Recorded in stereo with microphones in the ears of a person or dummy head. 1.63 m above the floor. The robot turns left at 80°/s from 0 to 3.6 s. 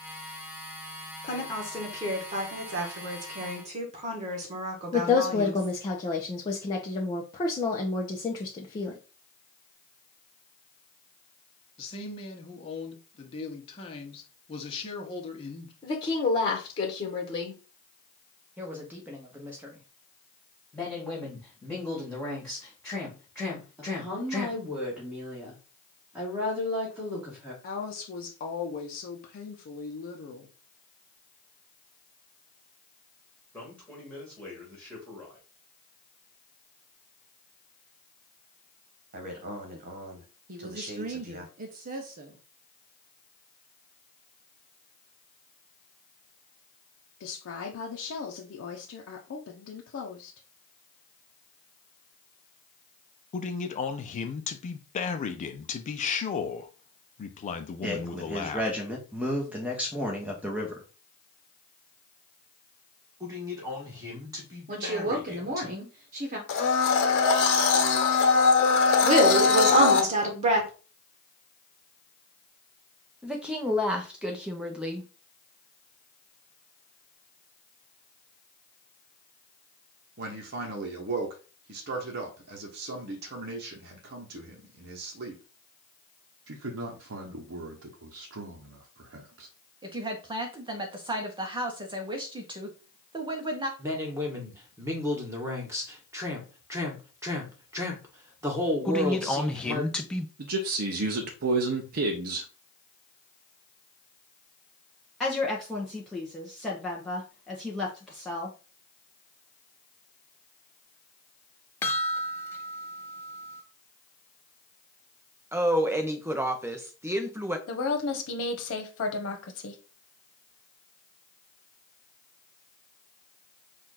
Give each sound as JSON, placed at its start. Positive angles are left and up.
{"t": 1.2, "sound": "a woman speaking", "azimuth_deg": 40, "distance_m": 1.5}
{"t": 4.9, "sound": "a woman speaking", "side_deg": 25, "distance_m": 0.8}
{"t": 11.8, "sound": "a man speaking", "side_deg": 30, "distance_m": 1.1}
{"t": 15.8, "sound": "a woman speaking", "side_deg": 30, "distance_m": 1.5}
{"t": 18.6, "sound": "a man speaking", "side_deg": -5, "distance_m": 1.3}
{"t": 20.7, "sound": "a man speaking", "side_deg": 10, "distance_m": 2.0}
{"t": 23.8, "sound": "a woman speaking", "side_deg": -5, "distance_m": 2.0}
{"t": 27.6, "sound": "a woman speaking", "side_deg": 50, "distance_m": 0.7}
{"t": 33.5, "sound": "a man speaking", "side_deg": 10, "distance_m": 2.0}
{"t": 39.1, "sound": "a man speaking", "side_deg": -50, "distance_m": 1.4}
{"t": 40.5, "sound": "a woman speaking", "side_deg": -40, "distance_m": 0.7}
{"t": 47.2, "sound": "a woman speaking", "side_deg": 70, "distance_m": 0.8}
{"t": 53.3, "sound": "a man speaking", "side_deg": 40, "distance_m": 0.6}
{"t": 57.8, "sound": "a man speaking", "side_deg": -5, "distance_m": 1.2}
{"t": 63.2, "sound": "a man speaking", "side_deg": -15, "distance_m": 2.0}
{"t": 64.7, "sound": "a woman speaking", "side_deg": -50, "distance_m": 1.0}
{"t": 66.5, "sound": "a blender", "side_deg": 65, "distance_m": 0.9}
{"t": 69.0, "sound": "a woman speaking", "side_deg": -35, "distance_m": 1.4}
{"t": 73.2, "sound": "a woman speaking", "side_deg": -5, "distance_m": 0.9}
{"t": 80.2, "sound": "a man speaking", "side_deg": -55, "distance_m": 1.0}
{"t": 86.5, "sound": "a man speaking", "side_deg": -65, "distance_m": 0.8}
{"t": 89.8, "sound": "a woman speaking", "side_deg": -25, "distance_m": 0.9}
{"t": 93.8, "sound": "a man speaking", "side_deg": -15, "distance_m": 1.4}
{"t": 98.8, "sound": "a man speaking", "side_deg": 10, "distance_m": 0.6}
{"t": 100.4, "sound": "a man speaking", "side_deg": -50, "distance_m": 0.6}
{"t": 105.2, "sound": "a woman speaking", "side_deg": 0, "distance_m": 0.8}
{"t": 111.8, "sound": "a chime", "side_deg": 10, "distance_m": 0.7}
{"t": 115.5, "sound": "a woman speaking", "side_deg": -10, "distance_m": 0.6}
{"t": 117.7, "sound": "a woman speaking", "side_deg": 75, "distance_m": 1.1}